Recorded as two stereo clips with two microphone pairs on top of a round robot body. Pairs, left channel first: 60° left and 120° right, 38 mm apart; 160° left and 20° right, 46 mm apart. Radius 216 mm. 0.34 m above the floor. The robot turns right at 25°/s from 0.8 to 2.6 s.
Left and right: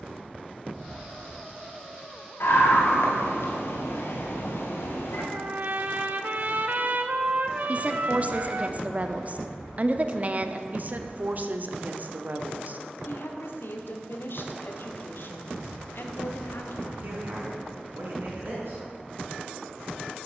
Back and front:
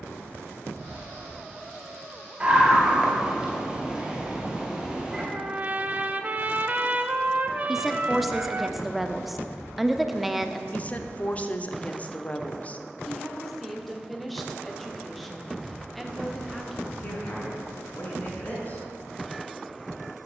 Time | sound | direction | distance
2.4 | a scream | 50° left | 3.5 m
5.3 | a trumpet | 75° right | 1.1 m
7.7 | a woman speaking | 105° right | 1.2 m
10.7 | a woman speaking | 145° right | 1.3 m
13.1 | a woman speaking | 70° left | 1.8 m
16.9 | a man speaking | 145° right | 5 m